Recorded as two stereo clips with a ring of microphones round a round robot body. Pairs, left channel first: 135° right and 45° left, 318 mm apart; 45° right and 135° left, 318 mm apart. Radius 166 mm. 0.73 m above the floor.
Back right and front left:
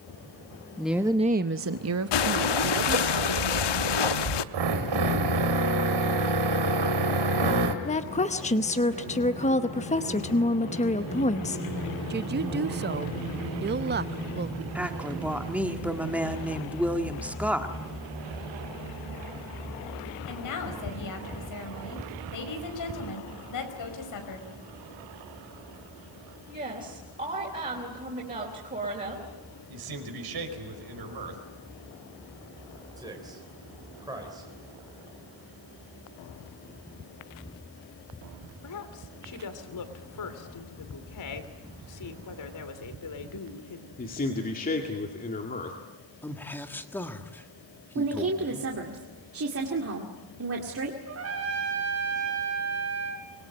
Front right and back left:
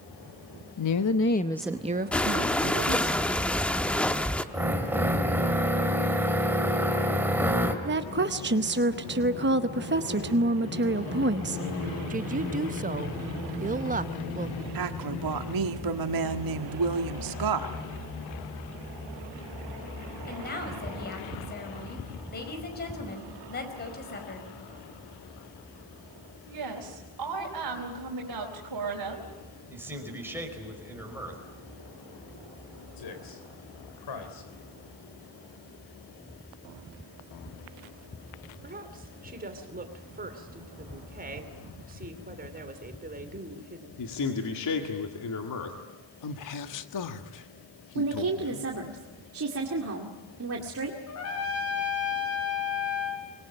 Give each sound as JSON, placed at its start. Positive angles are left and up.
{"t": 0.8, "sound": "a woman speaking", "azimuth_deg": -45, "distance_m": 1.0}
{"t": 2.1, "sound": "breathing", "azimuth_deg": -130, "distance_m": 0.7}
{"t": 4.5, "sound": "a drill", "azimuth_deg": 50, "distance_m": 1.8}
{"t": 7.8, "sound": "a woman speaking", "azimuth_deg": 170, "distance_m": 0.8}
{"t": 12.1, "sound": "a woman speaking", "azimuth_deg": 85, "distance_m": 0.6}
{"t": 14.8, "sound": "a woman speaking", "azimuth_deg": 130, "distance_m": 1.6}
{"t": 20.3, "sound": "a woman speaking", "azimuth_deg": -105, "distance_m": 5.5}
{"t": 26.5, "sound": "a woman speaking", "azimuth_deg": 110, "distance_m": 4.0}
{"t": 29.7, "sound": "a man speaking", "azimuth_deg": 50, "distance_m": 5.0}
{"t": 33.0, "sound": "a man speaking", "azimuth_deg": -35, "distance_m": 3.5}
{"t": 38.6, "sound": "a woman speaking", "azimuth_deg": -165, "distance_m": 3.0}
{"t": 44.0, "sound": "a man speaking", "azimuth_deg": -75, "distance_m": 2.0}
{"t": 46.2, "sound": "a man speaking", "azimuth_deg": -50, "distance_m": 1.6}
{"t": 48.0, "sound": "a woman speaking", "azimuth_deg": 90, "distance_m": 2.0}
{"t": 51.1, "sound": "a trumpet", "azimuth_deg": 0, "distance_m": 5.0}